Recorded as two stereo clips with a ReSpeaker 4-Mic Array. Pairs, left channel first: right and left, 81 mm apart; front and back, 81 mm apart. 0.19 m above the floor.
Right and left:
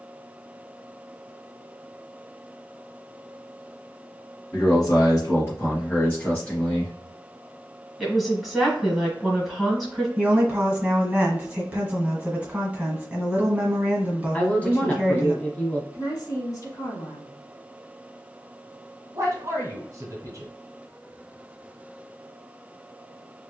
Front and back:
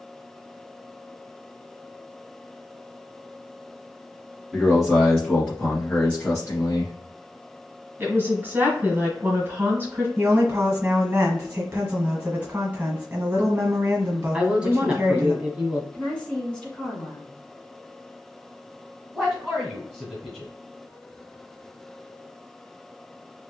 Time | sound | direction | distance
4.5 | a man speaking | 95° right | 1.5 m
8.0 | a woman speaking | straight behind | 1.6 m
10.2 | a woman speaking | 140° left | 1.5 m
14.3 | a woman speaking | 125° right | 1.1 m
15.9 | a woman speaking | 75° right | 1.6 m
19.1 | a man speaking | 75° left | 1.9 m